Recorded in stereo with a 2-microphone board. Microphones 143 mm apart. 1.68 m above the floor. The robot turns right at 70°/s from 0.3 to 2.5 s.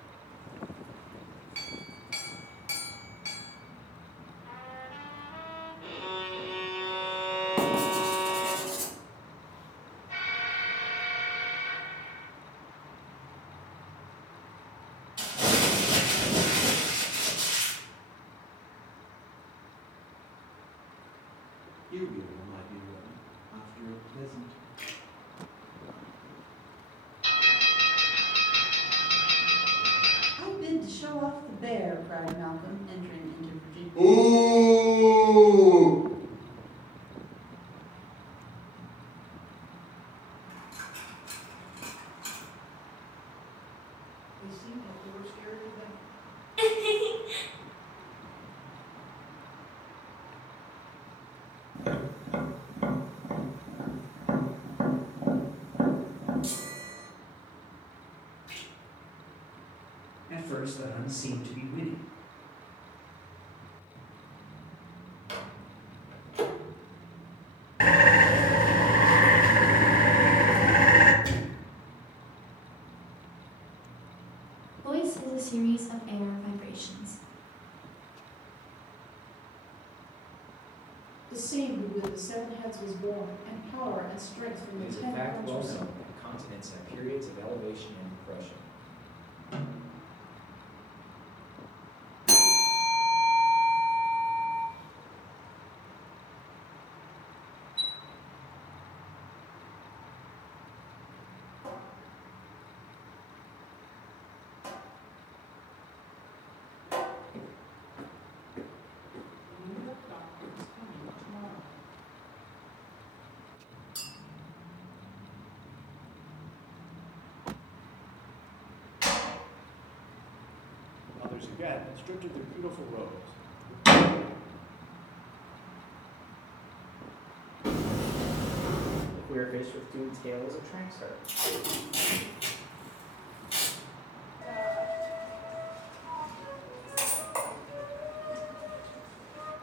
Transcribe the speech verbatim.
You will, my dear one, after a pleasant I bid to show off the bear, cried Malcolm, entering into Virginia. Ooh! They seem like they were scared of them. At first, the Huns seemed to be winning. Voice is a series of air vibrations. The seed with the seven heads was born, and power and strength from the ten horns. It is in fact well known that continents have periods of elevation and depression. Again, and stripped of their beautiful robes. The queer fish with doomed tail is a trackster.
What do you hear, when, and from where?
1.6 s a clink: 150° left, 0.9 m; by 3.6 s 140° right, 0.9 m
4.4 s a trumpet: 20° right (ahead or behind), 1.8 m
5.8 s a violin: 5° left (ahead or behind), 0.9 m
7.6 s writing: centre (ahead or behind), 1.1 m
10.1 s an alarm: 55° left (ahead or behind), 1.3 m
15.2 s crumpling: 30° right (ahead or behind), 1.2 m
21.9 s a man speaking: 50° right (ahead or behind), 1.0 m
24.8 s a splash: 80° left, 0.6 m
27.2 s a bell: 45° left (ahead or behind), 0.9 m
30.4 s a woman speaking: 30° right (ahead or behind), 1.4 m
34.0 s a shout: 40° left (ahead or behind), 1.6 m
40.5 s a dropped coin: 40° right (ahead or behind), 1.4 m
44.4 s a man speaking: 30° right (ahead or behind), 1.5 m
46.6 s a giggle: 45° left (ahead or behind), 1.6 m
51.8 s tapping: 55° right (ahead or behind), 0.5 m
56.4 s a chime: 40° right (ahead or behind), 0.7 m
58.5 s a splash: 50° left (ahead or behind), 1.9 m
60.3 s a man speaking: 65° left (ahead or behind), 1.3 m
65.3 s a microwave: 50° right (ahead or behind), 0.9 m
67.8 s a bird: 85° left, 0.5 m
71.2 s a thud: 30° left (ahead or behind), 1.1 m
74.8 s a woman speaking: 85° left, 1.6 m
81.3 s a woman speaking: 60° left (ahead or behind), 1.3 m
84.8 s a man speaking: 25° right (ahead or behind), 1.4 m
89.5 s a snare drum: 65° left (ahead or behind), 1.4 m
92.3 s a bell: 5° right (ahead or behind), 1.4 m
97.8 s a chime: 30° right (ahead or behind), 2 m
101.6 s a cupboard door: 15° right (ahead or behind), 1.1 m
107.3 s footsteps: centre (ahead or behind), 1.9 m; by 110.5 s 5° left (ahead or behind), 1.7 m
109.5 s a woman speaking: 45° right (ahead or behind), 1.5 m
114.0 s a clink: 35° left (ahead or behind), 1.2 m
119.0 s a clap: 30° left (ahead or behind), 1.8 m
121.2 s a man speaking: 60° right (ahead or behind), 0.5 m
123.8 s a door slam: 5° left (ahead or behind), 1.2 m
127.6 s hammering: 25° right (ahead or behind), 1.5 m
129.1 s a man speaking: 20° right (ahead or behind), 0.6 m
131.2 s tape being pulled: 45° left (ahead or behind), 0.9 m
134.4 s a dropped coin: 20° right (ahead or behind), 1.3 m